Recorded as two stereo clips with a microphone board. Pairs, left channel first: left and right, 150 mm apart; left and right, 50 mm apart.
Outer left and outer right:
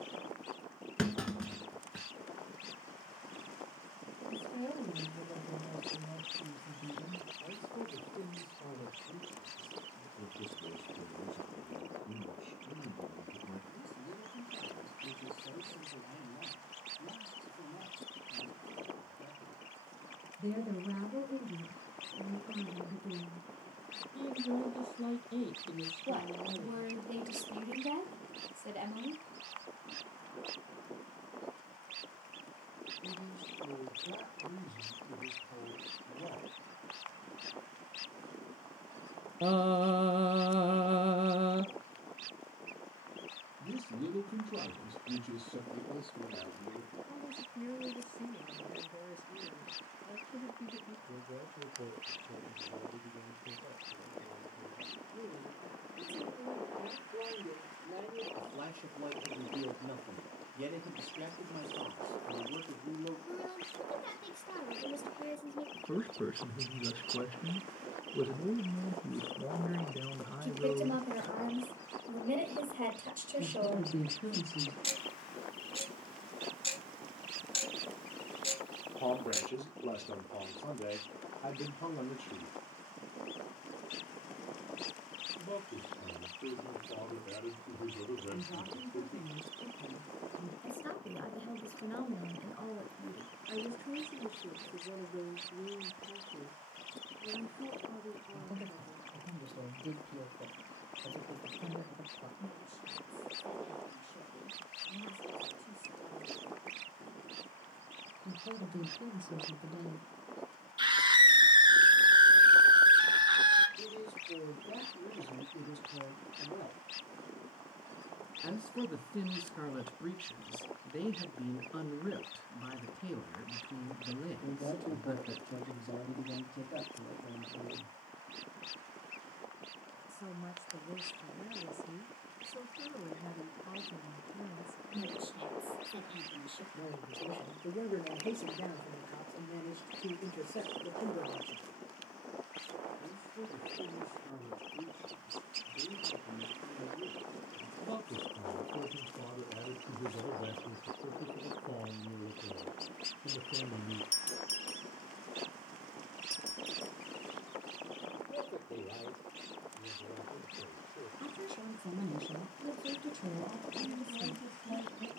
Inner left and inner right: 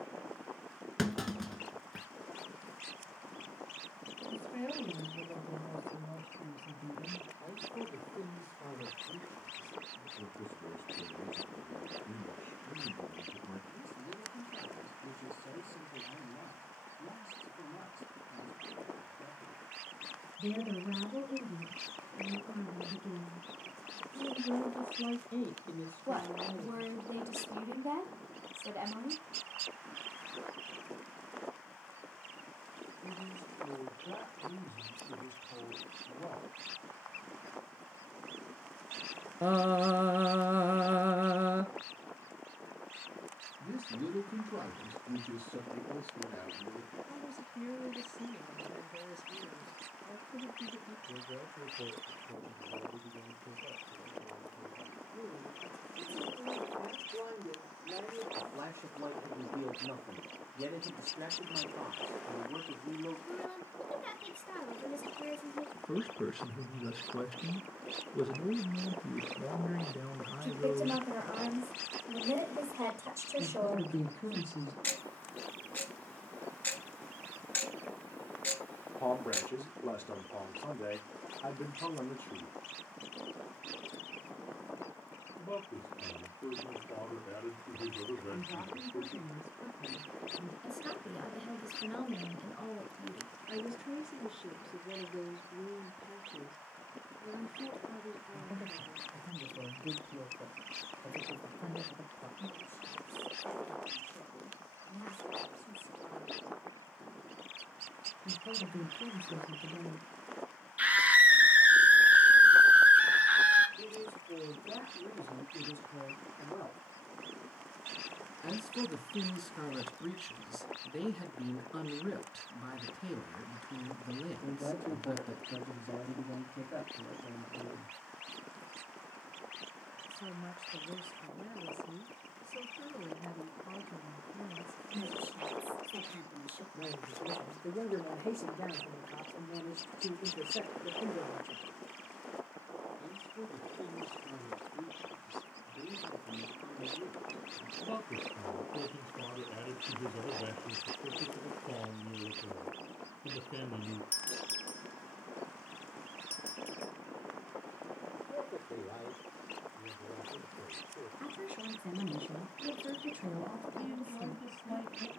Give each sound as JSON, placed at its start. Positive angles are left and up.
{"t": 1.0, "sound": "a clunk", "side_deg": 5, "distance_m": 1.0}
{"t": 4.3, "sound": "a woman speaking", "side_deg": 35, "distance_m": 2.5}
{"t": 7.4, "sound": "a man speaking", "side_deg": 65, "distance_m": 4.0}
{"t": 10.2, "sound": "a man speaking", "side_deg": 50, "distance_m": 4.0}
{"t": 13.7, "sound": "a man speaking", "side_deg": 70, "distance_m": 4.5}
{"t": 20.4, "sound": "a woman speaking", "side_deg": -20, "distance_m": 1.8}
{"t": 24.1, "sound": "a woman speaking", "side_deg": 40, "distance_m": 3.5}
{"t": 26.1, "sound": "a woman speaking", "side_deg": -60, "distance_m": 3.5}
{"t": 33.0, "sound": "a man speaking", "side_deg": 60, "distance_m": 4.5}
{"t": 39.4, "sound": "singing", "side_deg": -45, "distance_m": 1.0}
{"t": 43.6, "sound": "a man speaking", "side_deg": -45, "distance_m": 2.5}
{"t": 45.7, "sound": "a man speaking", "side_deg": 35, "distance_m": 2.5}
{"t": 47.1, "sound": "a woman speaking", "side_deg": 10, "distance_m": 1.9}
{"t": 51.1, "sound": "a man speaking", "side_deg": -65, "distance_m": 3.0}
{"t": 55.1, "sound": "a woman speaking", "side_deg": -30, "distance_m": 1.9}
{"t": 56.8, "sound": "a woman speaking", "side_deg": -45, "distance_m": 3.5}
{"t": 58.4, "sound": "a man speaking", "side_deg": -65, "distance_m": 3.0}
{"t": 63.3, "sound": "a woman speaking", "side_deg": 25, "distance_m": 1.9}
{"t": 65.8, "sound": "a man speaking", "side_deg": 10, "distance_m": 1.2}
{"t": 70.4, "sound": "a woman speaking", "side_deg": -65, "distance_m": 3.0}
{"t": 73.4, "sound": "a woman speaking", "side_deg": 45, "distance_m": 2.5}
{"t": 74.8, "sound": "ticking", "side_deg": 40, "distance_m": 1.6}
{"t": 79.0, "sound": "a man speaking", "side_deg": 50, "distance_m": 2.5}
{"t": 85.4, "sound": "a man speaking", "side_deg": 65, "distance_m": 3.0}
{"t": 88.3, "sound": "a woman speaking", "side_deg": 75, "distance_m": 4.5}
{"t": 90.6, "sound": "a woman speaking", "side_deg": 10, "distance_m": 1.7}
{"t": 93.5, "sound": "a woman speaking", "side_deg": -15, "distance_m": 1.6}
{"t": 98.3, "sound": "a man speaking", "side_deg": -35, "distance_m": 3.0}
{"t": 102.4, "sound": "a woman speaking", "side_deg": 40, "distance_m": 3.0}
{"t": 108.2, "sound": "a woman speaking", "side_deg": -35, "distance_m": 1.7}
{"t": 110.8, "sound": "a scream", "side_deg": -30, "distance_m": 1.5}
{"t": 113.8, "sound": "a man speaking", "side_deg": 50, "distance_m": 4.5}
{"t": 118.4, "sound": "a man speaking", "side_deg": 5, "distance_m": 1.6}
{"t": 124.4, "sound": "a man speaking", "side_deg": 65, "distance_m": 4.0}
{"t": 130.1, "sound": "a woman speaking", "side_deg": 15, "distance_m": 1.1}
{"t": 134.9, "sound": "a woman speaking", "side_deg": -35, "distance_m": 2.0}
{"t": 136.7, "sound": "a man speaking", "side_deg": 65, "distance_m": 4.0}
{"t": 143.0, "sound": "a man speaking", "side_deg": 15, "distance_m": 1.9}
{"t": 147.8, "sound": "a man speaking", "side_deg": 30, "distance_m": 2.5}
{"t": 154.1, "sound": "a doorbell", "side_deg": 45, "distance_m": 4.0}
{"t": 158.3, "sound": "a man speaking", "side_deg": 60, "distance_m": 4.0}
{"t": 161.2, "sound": "a woman speaking", "side_deg": -30, "distance_m": 1.7}
{"t": 163.8, "sound": "a woman speaking", "side_deg": 15, "distance_m": 2.0}